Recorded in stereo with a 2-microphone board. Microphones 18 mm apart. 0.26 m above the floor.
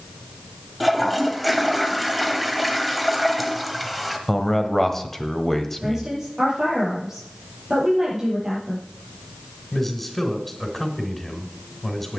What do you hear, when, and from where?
0.8 s a toilet flushing: centre (ahead or behind), 1.2 m
4.3 s a man speaking: 15° left (ahead or behind), 1.2 m
5.8 s a woman speaking: 20° right (ahead or behind), 6 m
9.7 s a man speaking: 10° left (ahead or behind), 2.5 m